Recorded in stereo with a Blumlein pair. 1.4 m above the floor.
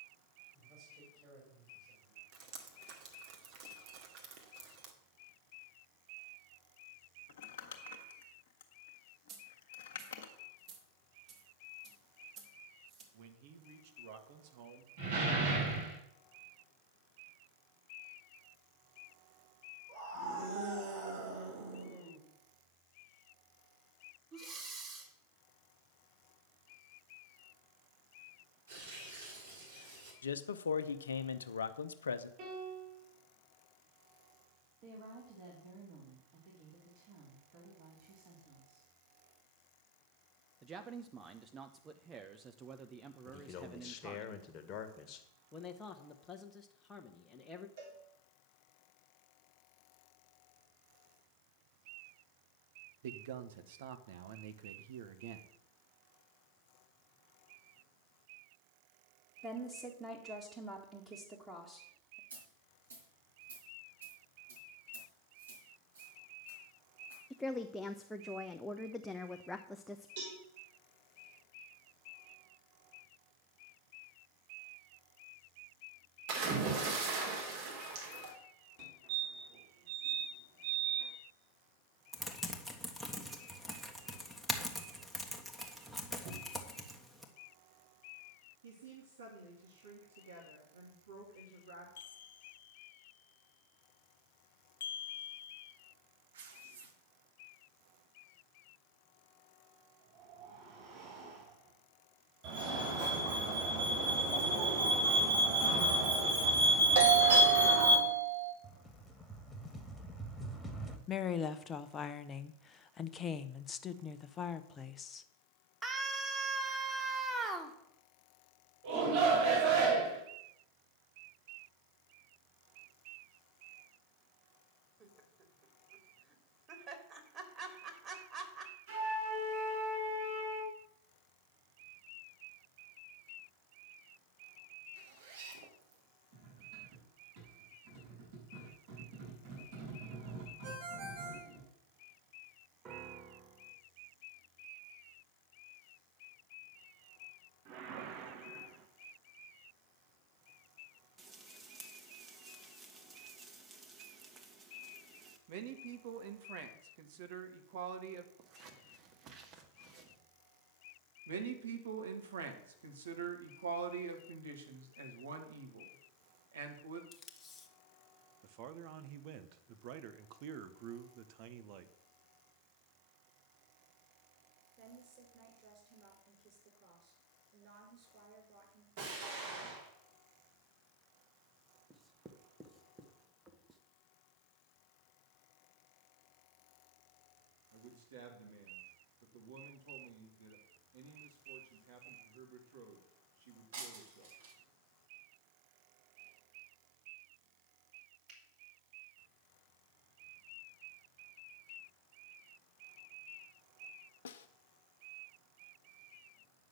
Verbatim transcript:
You must take care of me. When he reached Rockland's home, just before he came into Rockland's presence, they arrived at that very moment at the gate of the town, guarded by two sentinels. The Japanese mind does not split hairs as to whether the Emperor is heaven incarnate. He could only stare into the darkness. When they thought in the pleasantest harmony and every... Big guns had stopped now, and they could hear again. Then the sick knight dressed him up and kissed the cross. He fairly danced for joy and ordered the dinner with reckless display. He seemed suddenly to shrink together and broke into rapid. Mary left off ironing and came and stood near the fireplace. Many people in France consider equality of Many people in France consider equality of conditions as one evil, and with the farther on he went, the brighter and clearer grew the tiny light. Then the sick knight dressed him up and kissed the cross. Anon his squire brought him. I would stab the man, but the woman told me that if any misfortune happened to her betrothed, she would kill herself.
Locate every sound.
0.6 s a man speaking: 35° right, 4.5 m
2.3 s dripping: 45° right, 2 m
7.3 s crumpling: 60° left, 1.4 m
9.3 s a dropped coin: 40° right, 2.5 m
13.1 s a man speaking: 50° right, 1.7 m
15.0 s a door slam: 65° right, 6.5 m
19.9 s a scream: 40° right, 6.5 m
24.3 s breathing: 30° right, 2.5 m
28.7 s tearing paper: 70° right, 8 m
30.2 s a man speaking: 70° left, 0.8 m
32.4 s a piano: 50° right, 5.5 m
34.8 s a woman speaking: 45° right, 3.5 m
40.6 s a man speaking: 25° right, 0.8 m
43.2 s a man speaking: 35° left, 1.6 m
45.5 s a man speaking: 15° left, 1.1 m
47.8 s a cowbell: 55° right, 3 m
53.0 s a man speaking: 55° right, 1.1 m
59.4 s a woman speaking: 10° right, 2 m
62.3 s a dropped coin: 70° right, 3.5 m
67.3 s a woman speaking: 5° left, 0.7 m
70.2 s a cowbell: 60° right, 6 m
76.3 s a splash: 50° right, 3.5 m
78.8 s a fire alarm: 45° right, 5 m
82.1 s typing on a keyboard: straight ahead, 1.5 m
86.2 s a cupboard door: 50° right, 2.5 m
88.6 s a woman speaking: 70° right, 3 m
92.0 s a chime: 60° left, 0.7 m
96.3 s tearing paper: 60° right, 1.6 m
100.0 s a whoosh: 40° right, 5.5 m
102.4 s a fire alarm: 40° right, 6 m
107.0 s a doorbell: 60° right, 1.9 m
108.6 s a rattle: 5° left, 2 m
111.1 s a woman speaking: 20° left, 0.9 m
115.8 s a scream: 15° right, 2 m
118.8 s a shout: 45° right, 5.5 m
125.0 s laughter: 25° right, 3 m
128.9 s a flute: 60° right, 7 m
134.9 s a zipper: 60° right, 2 m
136.3 s cutlery clinking: 55° right, 6.5 m
140.6 s a ringtone: 50° right, 4 m
142.8 s a piano: 30° right, 1.6 m
147.7 s a whoosh: 45° right, 1.2 m
151.2 s frying: 15° right, 1.7 m
155.5 s a man speaking: 50° right, 1.4 m
158.4 s scissors: 35° right, 1.7 m
161.3 s a man speaking: 65° right, 1.8 m
167.1 s tape being pulled: 15° left, 1.3 m
168.4 s a man speaking: 45° right, 1.0 m
174.8 s a woman speaking: 35° right, 6.5 m
179.0 s an explosion: 55° right, 4 m
181.9 s writing: 15° right, 1.2 m
187.7 s a man speaking: 60° right, 1.9 m
193.7 s breaking glass: 60° right, 2.5 m
198.3 s a finger snap: 40° right, 4 m
204.2 s a snare drum: 65° left, 0.8 m